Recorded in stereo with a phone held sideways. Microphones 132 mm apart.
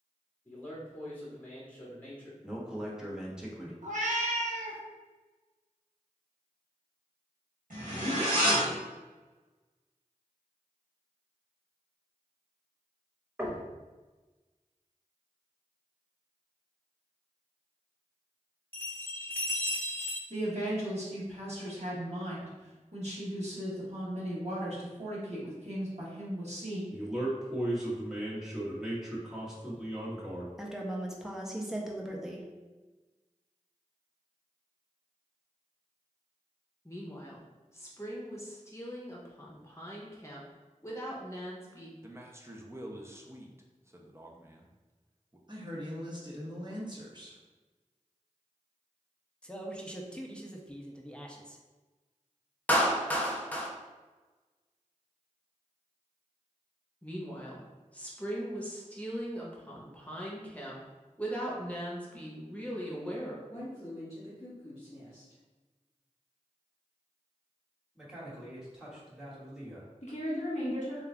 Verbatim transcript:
The alert poise of the man showed a nature. No collector of antiquity. The evangelist Eve Pastors had in mind, when she who sitteth upon many waters to fornicate with kings by him was seen. The alert poise of the man showed a nature constantly on guard. After a moment's pause, he said deliberately, Meanwhile, spring was stealing upon Pine Camp without Nan's being. The master's will is sweet, said the dog man. I heard he enlisted in the Lancers. So she shook two dishes of peas into the ashes. Meanwhile, spring was stealing upon Pine Camp without Nan's being really aware. One flew into the cuckoo's nest. Mechanically, it touched that of Leah. You carried the remainder to her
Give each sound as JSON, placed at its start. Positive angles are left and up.
{"t": 0.5, "sound": "a man speaking", "side_deg": 15, "distance_m": 2.0}
{"t": 2.4, "sound": "a man speaking", "side_deg": -5, "distance_m": 1.0}
{"t": 3.8, "sound": "a cat meowing", "side_deg": -70, "distance_m": 0.6}
{"t": 7.7, "sound": "a zipper", "side_deg": -80, "distance_m": 1.5}
{"t": 13.4, "sound": "knocking", "side_deg": -15, "distance_m": 1.0}
{"t": 18.7, "sound": "a bell", "side_deg": 15, "distance_m": 0.5}
{"t": 20.3, "sound": "a woman speaking", "side_deg": -55, "distance_m": 1.5}
{"t": 26.9, "sound": "a man speaking", "side_deg": -5, "distance_m": 1.4}
{"t": 30.6, "sound": "a woman speaking", "side_deg": -5, "distance_m": 0.6}
{"t": 36.9, "sound": "a woman speaking", "side_deg": 20, "distance_m": 0.6}
{"t": 42.0, "sound": "a man speaking", "side_deg": -20, "distance_m": 0.6}
{"t": 45.5, "sound": "a man speaking", "side_deg": -35, "distance_m": 1.0}
{"t": 49.4, "sound": "a man speaking", "side_deg": 10, "distance_m": 0.6}
{"t": 52.7, "sound": "a clap", "side_deg": 10, "distance_m": 0.6}
{"t": 57.0, "sound": "a woman speaking", "side_deg": 10, "distance_m": 0.8}
{"t": 63.5, "sound": "a woman speaking", "side_deg": 45, "distance_m": 1.9}
{"t": 68.0, "sound": "a man speaking", "side_deg": -5, "distance_m": 1.6}
{"t": 70.0, "sound": "a woman speaking", "side_deg": 60, "distance_m": 1.2}